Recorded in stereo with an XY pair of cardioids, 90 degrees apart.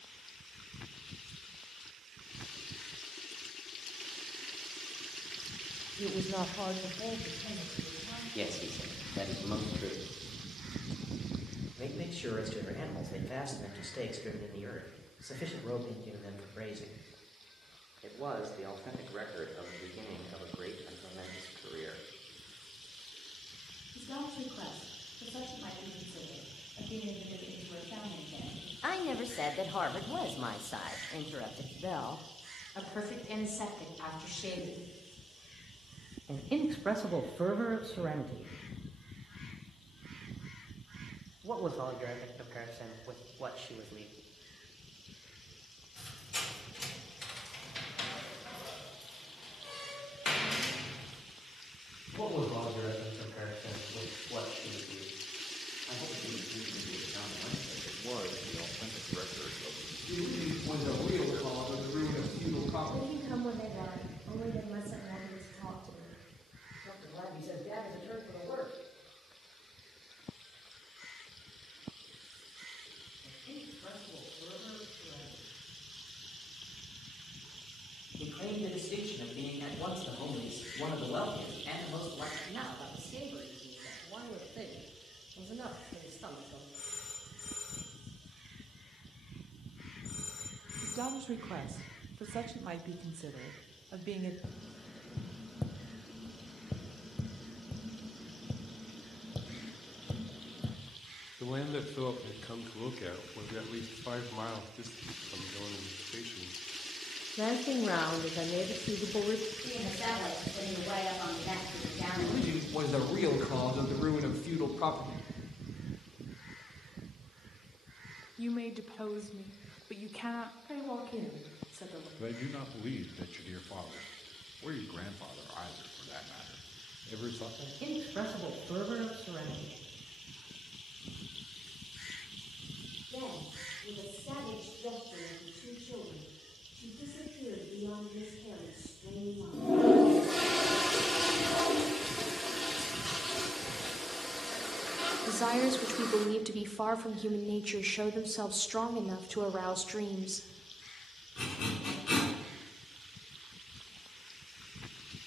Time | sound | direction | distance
6.0 | a woman speaking | 35° right | 1.0 m
8.3 | a man speaking | 10° left | 1.6 m
11.8 | a man speaking | 20° left | 2 m
18.0 | a man speaking | 40° right | 1.7 m
23.9 | a woman speaking | 50° left | 3 m
28.8 | a woman speaking | 50° left | 0.7 m
32.8 | a woman speaking | 55° left | 2.5 m
36.3 | a man speaking | 30° right | 0.7 m
41.4 | a man speaking | 45° right | 1.1 m
46.0 | a squeak | 45° left | 1.7 m
52.1 | a man speaking | 60° left | 3 m
55.9 | a man speaking | 55° left | 3.5 m
57.9 | a man speaking | 5° right | 1.3 m
60.1 | a man speaking | 60° left | 4.5 m
62.9 | a woman speaking | 60° right | 1.6 m
66.8 | a man speaking | 65° left | 3.5 m
73.2 | a man speaking | 55° left | 3.5 m
78.2 | a man speaking | 70° left | 4 m
82.4 | a man speaking | 55° right | 1.5 m
86.7 | a phone ringing | 50° left | 2 m
90.8 | a woman speaking | 70° right | 0.7 m
94.4 | tapping | 20° left | 0.6 m
101.4 | a man speaking | 30° left | 0.8 m
107.4 | a woman speaking | 40° left | 0.6 m
109.6 | a woman speaking | 55° left | 3.5 m
112.2 | a man speaking | 70° left | 1.1 m
118.4 | a woman speaking | 15° left | 0.8 m
120.7 | a woman speaking | 20° left | 1.9 m
122.2 | a man speaking | 40° left | 0.9 m
127.6 | a man speaking | 50° right | 1.3 m
133.1 | a woman speaking | 65° left | 3 m
139.5 | a toilet flushing | 25° left | 1.6 m
145.3 | a woman speaking | 15° right | 0.8 m
151.4 | a zipper | 60° left | 4.5 m